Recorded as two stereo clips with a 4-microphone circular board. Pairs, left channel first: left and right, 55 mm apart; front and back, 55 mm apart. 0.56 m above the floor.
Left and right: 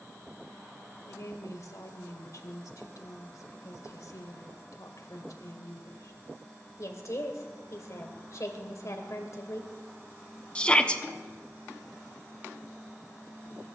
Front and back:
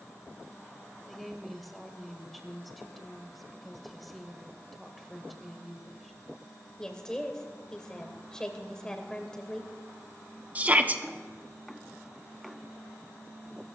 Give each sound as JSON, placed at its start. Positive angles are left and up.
{"t": 1.1, "sound": "a woman speaking", "azimuth_deg": 90, "distance_m": 1.9}
{"t": 6.8, "sound": "a woman speaking", "azimuth_deg": 75, "distance_m": 2.0}
{"t": 10.6, "sound": "a shout", "azimuth_deg": 145, "distance_m": 1.0}